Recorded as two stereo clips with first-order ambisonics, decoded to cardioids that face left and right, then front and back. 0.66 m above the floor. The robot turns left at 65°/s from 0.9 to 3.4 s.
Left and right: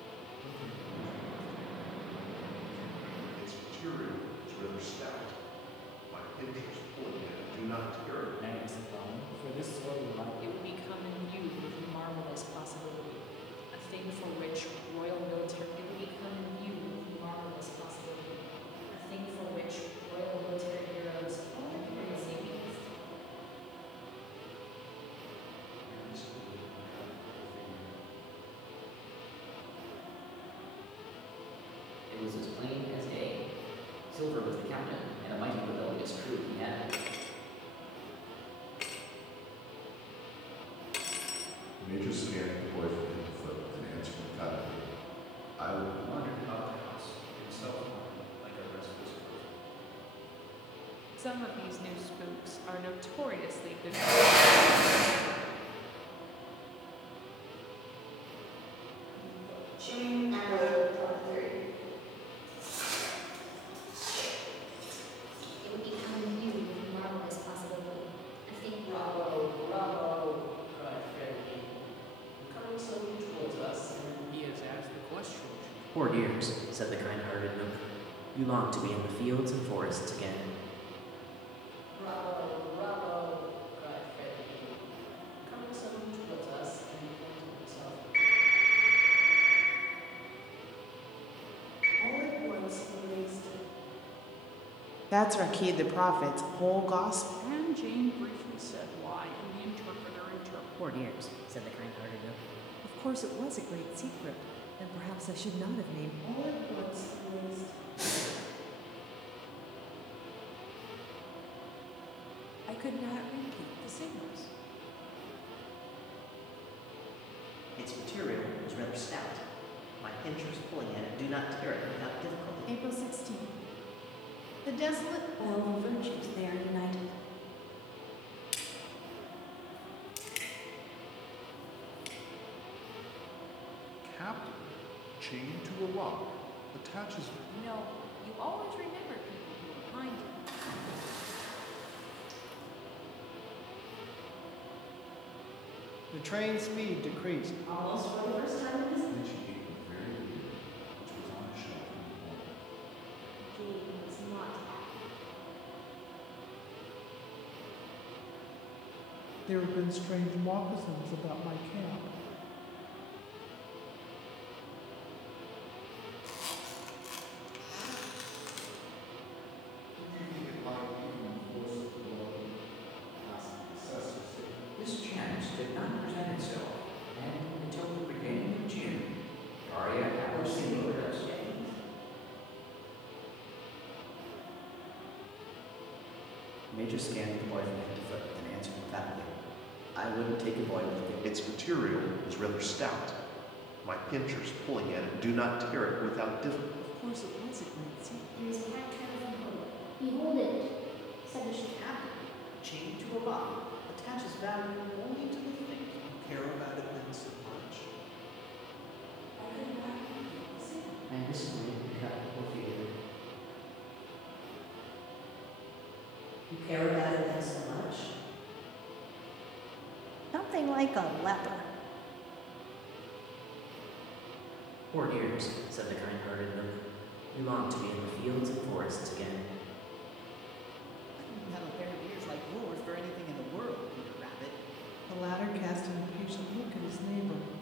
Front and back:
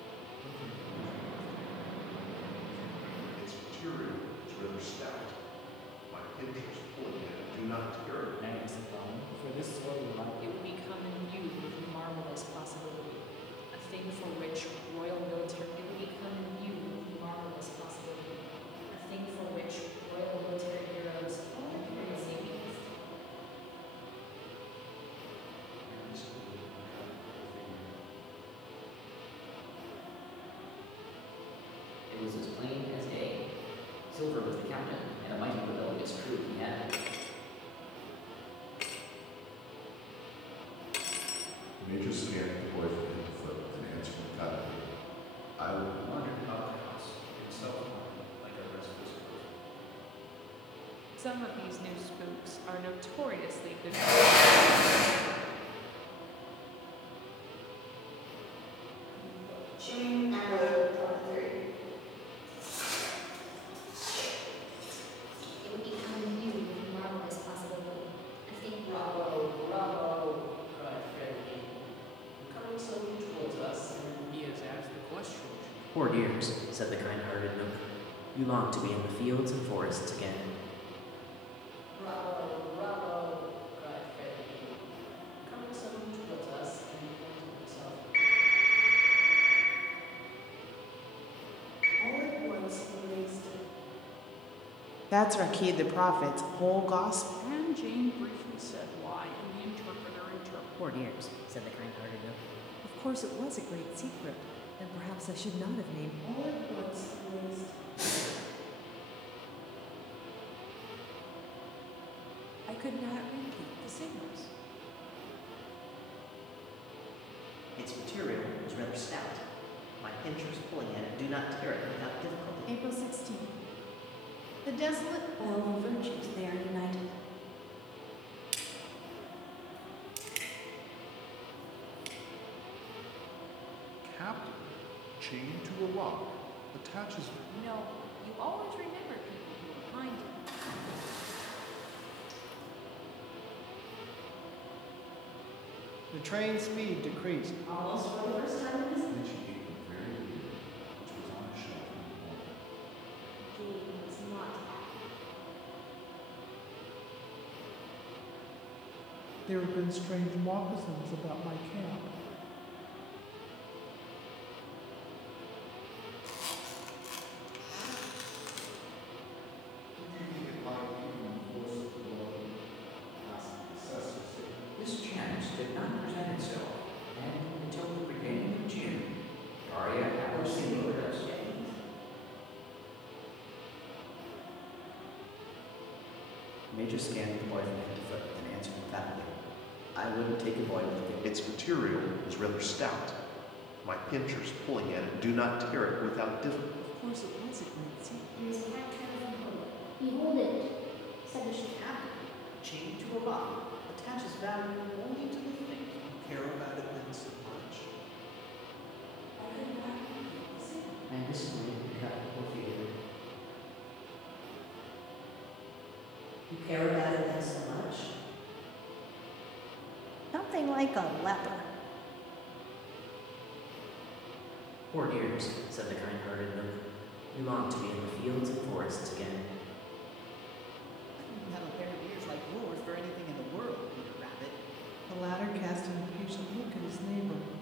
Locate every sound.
0.4 s a man speaking: 115° left, 2 m; by 3.3 s 40° right, 2 m
3.4 s a man speaking: 40° right, 3.5 m; by 8.3 s 45° right, 3.5 m
8.4 s a man speaking: 30° left, 1.6 m
10.4 s a woman speaking: 70° left, 1.0 m
15.8 s a woman speaking: straight ahead, 3 m
21.5 s a woman speaking: 70° right, 3.5 m
25.9 s a man speaking: 25° left, 3 m
32.1 s a man speaking: 45° right, 2.5 m
36.9 s cutlery clinking: 35° left, 0.6 m
41.8 s a man speaking: 10° right, 3.5 m
45.9 s a man speaking: 30° right, 3 m
51.2 s a woman speaking: 175° right, 0.7 m
53.9 s a sliding door: 5° right, 3 m
59.1 s chewing: 65° right, 2 m
65.6 s a woman speaking: 105° right, 2 m
68.8 s a woman speaking: 35° left, 3.5 m
74.3 s a man speaking: 95° right, 1.1 m
76.0 s a man speaking: 40° right, 1.2 m
81.9 s a woman speaking: 80° right, 3 m
88.1 s a phone ringing: 10° left, 3.5 m
92.0 s a woman speaking: 45° left, 3 m
95.1 s a woman speaking: 20° left, 0.5 m
97.4 s a woman speaking: 60° right, 0.7 m
100.8 s a man speaking: 30° right, 0.5 m
102.8 s a woman speaking: 75° right, 0.5 m
106.2 s a woman speaking: 95° right, 3 m
108.0 s breathing: 5° left, 2 m
112.7 s a woman speaking: 105° left, 0.8 m
117.8 s a man speaking: 45° left, 1.1 m
122.7 s a woman speaking: 50° left, 0.9 m
125.4 s a woman speaking: 70° left, 1.5 m
128.5 s a crack: 145° left, 1.7 m
134.0 s a man speaking: straight behind, 0.6 m
137.5 s a woman speaking: 170° left, 0.9 m
140.5 s a splash: 95° right, 1.5 m
146.1 s a man speaking: 170° left, 0.6 m
147.7 s a woman speaking: 90° right, 3 m
149.1 s a man speaking: 155° left, 1.5 m
153.4 s a woman speaking: 100° right, 0.9 m
159.5 s a woman speaking: 105° left, 0.6 m
166.2 s a squeak: 40° left, 0.8 m
170.0 s a man speaking: 70° right, 3 m
174.8 s a man speaking: 50° left, 2.5 m
180.3 s a man speaking: 35° left, 3.5 m
186.7 s a man speaking: 30° right, 1.4 m
191.2 s a man speaking: 20° right, 1.0 m
196.8 s a woman speaking: 170° right, 0.7 m
198.3 s a woman speaking: 85° right, 3.5 m
200.0 s a woman speaking: 15° left, 1.2 m
201.7 s a man speaking: 50° left, 1.9 m
206.1 s a woman speaking: 75° left, 1.4 m
209.4 s a woman speaking: 35° right, 3 m
211.1 s a man speaking: 55° right, 1.6 m
216.5 s a woman speaking: 15° left, 2 m
220.3 s a woman speaking: 115° right, 0.5 m
224.9 s a man speaking: 70° right, 1.9 m
231.2 s a man speaking: 150° right, 0.7 m
235.1 s a woman speaking: 95° left, 0.9 m